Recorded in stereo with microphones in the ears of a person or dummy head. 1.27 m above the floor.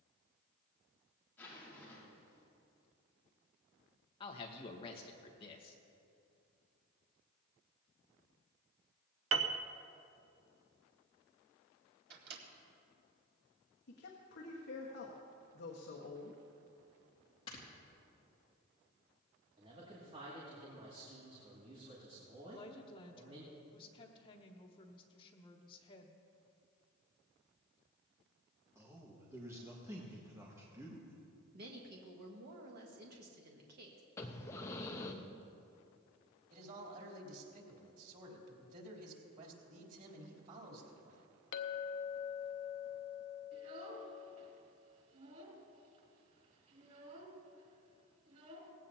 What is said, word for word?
I'll have you arrested for this. He kept pretty fair health, though so old. I never confided to him my schemes for amusement as a boy. A lighted lantern was kept hanging over Mister Shimerda's head. Oh, there is nothing you cannot do. Many people were more or less interested in the case. It is all utterly despicable and sordid, but thither his quest leads him, and he follows the plan. No. No. No. No.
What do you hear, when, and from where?
1.4 s a zipper: 15° left (ahead or behind), 2.5 m
4.2 s a man speaking: 30° left (ahead or behind), 1.5 m
9.3 s a piano: 75° right (ahead or behind), 0.8 m
12.1 s a microwave: 65° right (ahead or behind), 2 m
13.9 s a woman speaking: 60° left (ahead or behind), 1.5 m
17.5 s snoring: 30° left (ahead or behind), 2.5 m
19.6 s a man speaking: 30° right (ahead or behind), 2.5 m
22.4 s a woman speaking: 25° left (ahead or behind), 0.9 m
28.8 s a man speaking: 15° right (ahead or behind), 1.7 m
31.5 s a woman speaking: 55° right (ahead or behind), 1.7 m
34.2 s breathing: 15° left (ahead or behind), 0.9 m
36.5 s a man speaking: 45° right (ahead or behind), 3.5 m
41.5 s a clink: 55° left (ahead or behind), 0.9 m
43.5 s a child speaking: 45° right (ahead or behind), 4 m